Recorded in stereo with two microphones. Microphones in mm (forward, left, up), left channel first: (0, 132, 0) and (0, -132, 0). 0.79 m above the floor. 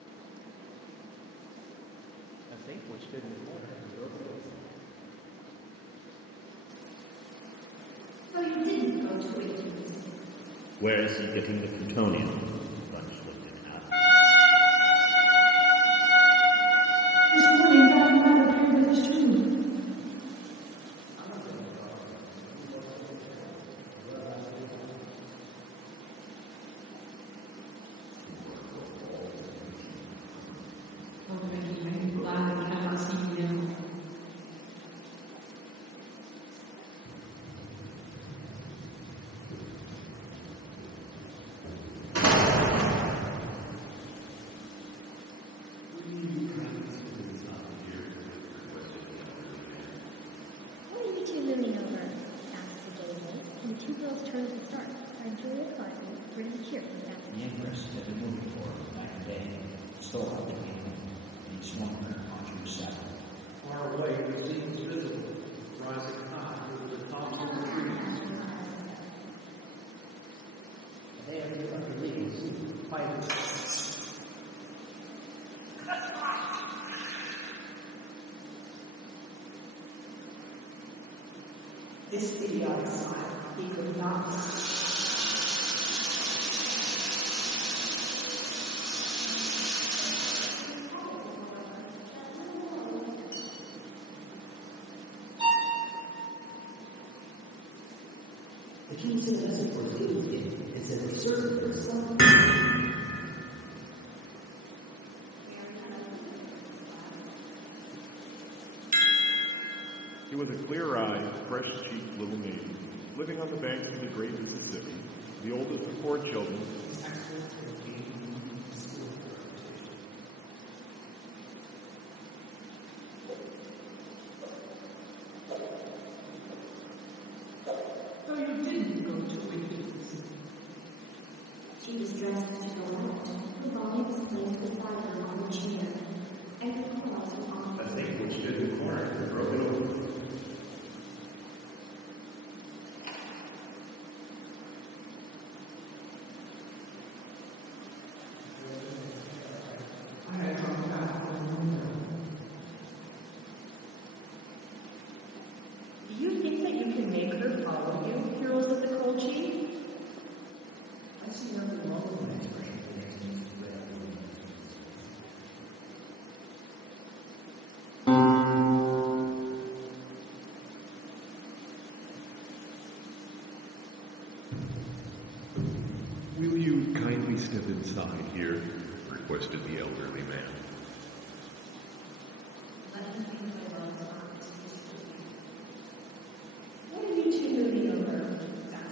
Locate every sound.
2.5 s a man speaking: 20° right (ahead or behind), 0.5 m; by 4.6 s 35° left (ahead or behind), 1.0 m
8.3 s a woman speaking: 70° left (ahead or behind), 2 m
10.8 s a man speaking: 35° left (ahead or behind), 0.6 m
13.9 s a trumpet: 45° left (ahead or behind), 0.7 m
17.3 s a woman speaking: 80° left, 2.5 m
21.2 s a man speaking: 45° right (ahead or behind), 1.3 m
28.2 s a man speaking: 60° right (ahead or behind), 2.0 m
31.3 s a woman speaking: 50° right (ahead or behind), 1.2 m
37.0 s running footsteps: 70° left (ahead or behind), 3 m; by 42.0 s 35° left (ahead or behind), 4 m
42.1 s an explosion: 65° right (ahead or behind), 1.3 m
45.9 s a man speaking: 65° left (ahead or behind), 1.9 m
50.9 s a woman speaking: 45° right (ahead or behind), 0.7 m
57.3 s a man speaking: 25° left (ahead or behind), 1.4 m
63.6 s a man speaking: 55° right (ahead or behind), 1.8 m
67.2 s a woman speaking: 35° right (ahead or behind), 1.8 m
71.2 s a man speaking: 15° right (ahead or behind), 1.5 m
73.2 s cutlery clinking: 85° left, 1.4 m
75.8 s a cough: 10° right (ahead or behind), 0.8 m
82.1 s a woman speaking: 20° right (ahead or behind), 1.9 m
84.2 s a running tap: 15° left (ahead or behind), 3 m
90.6 s a woman speaking: 60° left (ahead or behind), 3 m
93.3 s a bell: 75° left (ahead or behind), 1.6 m
95.4 s a violin: 15° right (ahead or behind), 2 m
98.9 s a man speaking: 30° left (ahead or behind), 2.5 m
102.2 s hammering: 50° left (ahead or behind), 1.7 m
105.4 s a woman speaking: 70° right (ahead or behind), 1.2 m
108.9 s a chime: 30° right (ahead or behind), 0.6 m
110.3 s a man speaking: 10° left (ahead or behind), 0.6 m
116.8 s a man speaking: 25° right (ahead or behind), 2.5 m
123.3 s a whoosh: 20° right (ahead or behind), 1.2 m
128.3 s a woman speaking: 45° right (ahead or behind), 1.5 m
131.8 s a woman speaking: 55° left (ahead or behind), 1.8 m
137.8 s a man speaking: 65° left (ahead or behind), 1.5 m
142.8 s a splash: 30° left (ahead or behind), 0.9 m
148.6 s a man speaking: 40° left (ahead or behind), 1.5 m
150.2 s a woman speaking: 70° left (ahead or behind), 2.5 m
156.1 s a woman speaking: 50° right (ahead or behind), 1.1 m
161.2 s a man speaking: 65° right (ahead or behind), 1.6 m
168.1 s a guitar: 20° left (ahead or behind), 1.4 m
174.5 s a thud: 55° right (ahead or behind), 0.9 m
176.3 s a man speaking: 45° right (ahead or behind), 0.5 m
182.8 s a woman speaking: 65° left (ahead or behind), 1.8 m
186.9 s a woman speaking: 30° right (ahead or behind), 2 m